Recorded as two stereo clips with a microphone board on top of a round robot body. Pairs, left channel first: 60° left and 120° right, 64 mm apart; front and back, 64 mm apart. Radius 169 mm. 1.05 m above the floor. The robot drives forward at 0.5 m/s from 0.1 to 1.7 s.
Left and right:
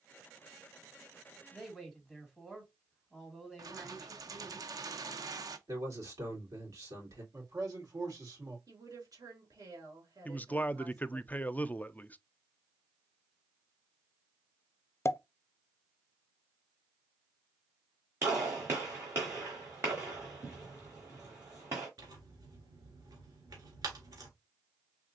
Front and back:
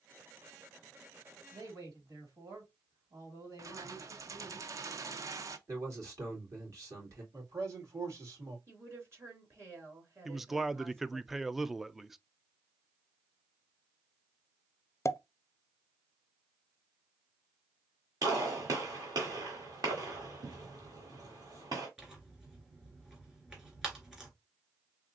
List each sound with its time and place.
1.5 s a man speaking: 155° left, 2.5 m
3.6 s keys jangling: 145° right, 0.6 m
5.7 s a man speaking: 145° right, 3 m
7.3 s a man speaking: 140° right, 2.5 m
8.7 s a woman speaking: 130° right, 2.5 m
10.2 s a man speaking: 95° left, 0.6 m
15.1 s a pop: 25° left, 0.5 m
18.2 s a gunshot: 165° right, 1.0 m
22.0 s tearing paper: 100° right, 1.7 m